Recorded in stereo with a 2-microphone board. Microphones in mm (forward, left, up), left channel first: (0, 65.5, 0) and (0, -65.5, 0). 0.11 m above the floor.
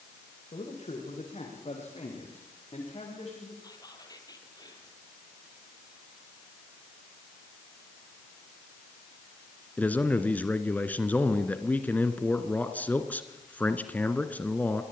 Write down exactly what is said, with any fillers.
The little troop was attacked by the Spaniards, and Catherine It is under these regulations only that we can import wrought silks, French cambrics, and lawn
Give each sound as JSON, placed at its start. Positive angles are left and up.
{"t": 0.5, "sound": "a man speaking", "side_deg": 55, "distance_m": 9.5}
{"t": 3.6, "sound": "whispering", "side_deg": 30, "distance_m": 4.0}
{"t": 9.8, "sound": "a man speaking", "side_deg": 10, "distance_m": 1.8}